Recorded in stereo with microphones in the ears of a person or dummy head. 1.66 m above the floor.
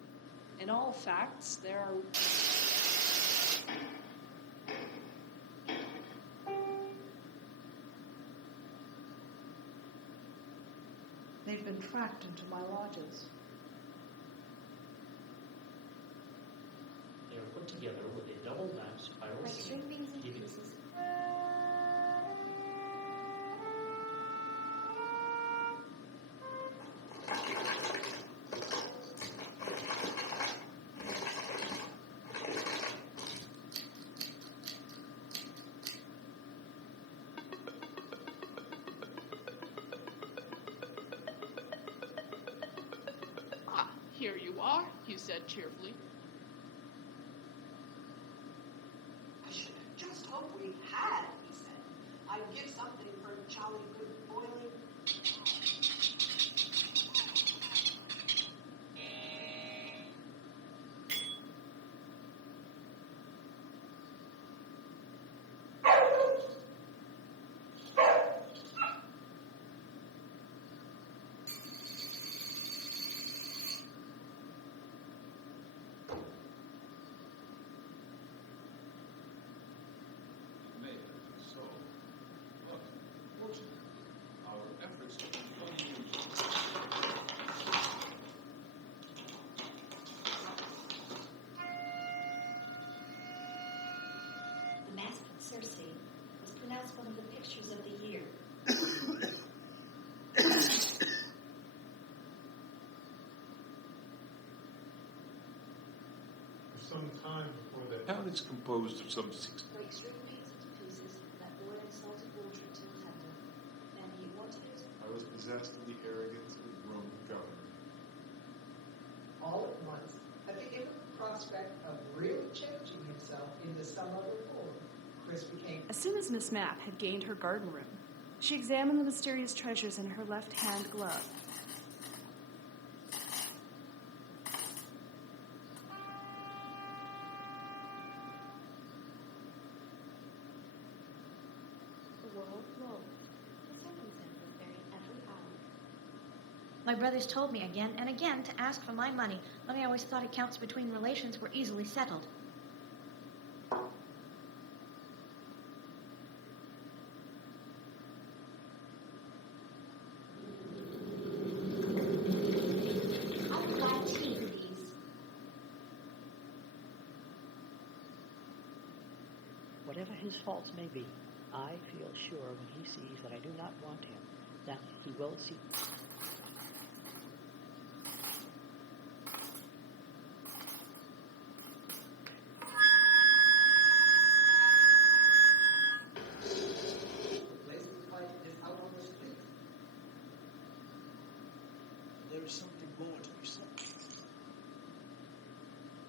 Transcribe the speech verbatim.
In all facts, there are... They've been tracked into my lodges. They are put together with a double-matched spiral like string beans and pieces. Here you are, he said cheerfully. I should have just hoped we had, he said. I'd give something for a jolly good boiling. The Mask of Circe was pronounced one of the pictures of the year. For some time before that. The town is composed of some six. Break string beans into pieces that boil in salted water until tender. Then he wanted it. I was possessed with the arrogance of the Roman governor. All at once, at the imminent prospect of really changing himself into some other form, Chris became... As soon as Miss Mapp had gained her garden room, she examined the mysterious treasures in her left-hand glove. The world rolled. The circumstances varied every hour. My brothers told me again and again to ask for my money, but I always thought accounts between relations were easily settled. Whatever his faults may be, I feel sure when he sees that I do not want him, that he will see. There is something more to be said.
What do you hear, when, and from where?
0.6 s a woman speaking: 55° left (ahead or behind), 0.7 m
2.1 s a hiss: 45° right (ahead or behind), 3 m
3.7 s ticking: 45° left (ahead or behind), 0.7 m
6.5 s a piano: 20° left (ahead or behind), 2 m
11.4 s a woman speaking: 40° right (ahead or behind), 1.3 m
17.3 s a man speaking: 40° right (ahead or behind), 3.5 m
19.4 s a woman speaking: 50° right (ahead or behind), 1.7 m
20.9 s a flute: 70° right (ahead or behind), 3.5 m
26.8 s a drawer: 15° left (ahead or behind), 1.1 m
33.5 s scissors: 75° right (ahead or behind), 1.9 m
37.4 s a ringtone: 5° left (ahead or behind), 0.6 m
43.7 s a woman speaking: 45° left (ahead or behind), 0.6 m
49.4 s a woman speaking: 25° right (ahead or behind), 5 m
55.1 s a bird: 20° right (ahead or behind), 0.6 m
59.0 s a buzzer: 40° right (ahead or behind), 1.3 m
61.1 s a bell: 60° right (ahead or behind), 2.5 m
65.8 s a dog barking: 30° right (ahead or behind), 1.3 m
71.5 s a dropped coin: 60° right (ahead or behind), 5 m
76.1 s knocking: 80° right, 6 m
80.6 s a man speaking: 70° right (ahead or behind), 2.5 m
85.2 s crumpling: 75° right (ahead or behind), 2.5 m
91.5 s a flute: 55° right (ahead or behind), 1.8 m
94.8 s a woman speaking: 35° left (ahead or behind), 2.5 m
98.7 s a cough: 15° left (ahead or behind), 0.9 m
100.5 s writing: 10° right (ahead or behind), 4 m
106.7 s a man speaking: 75° right (ahead or behind), 5.5 m
108.1 s a man speaking: 5° right (ahead or behind), 1.2 m
109.7 s a woman speaking: 25° right (ahead or behind), 4.5 m
115.0 s a man speaking: 45° right (ahead or behind), 2 m
119.4 s a woman speaking: 75° right (ahead or behind), 5.5 m
125.9 s a woman speaking: 20° right (ahead or behind), 0.6 m
130.5 s cutlery clinking: 35° left (ahead or behind), 1.1 m
135.9 s a trumpet: 15° right (ahead or behind), 4.5 m
142.2 s a woman speaking: 10° left (ahead or behind), 1.9 m
146.8 s a woman speaking: 60° right (ahead or behind), 0.8 m
153.7 s a thud: 25° right (ahead or behind), 2.5 m
160.3 s boiling: 25° left (ahead or behind), 2.5 m
163.5 s a woman speaking: 70° right (ahead or behind), 4.5 m
169.9 s a man speaking: 10° right (ahead or behind), 0.6 m
175.7 s cutlery clinking: 15° right (ahead or behind), 1.7 m
182.3 s a flute: 15° right (ahead or behind), 0.6 m
186.2 s keys jangling: 50° left (ahead or behind), 1.4 m
187.5 s a man speaking: 85° right, 5 m
192.2 s a man speaking: 55° left (ahead or behind), 1.4 m
193.8 s keys jangling: 20° right (ahead or behind), 2.5 m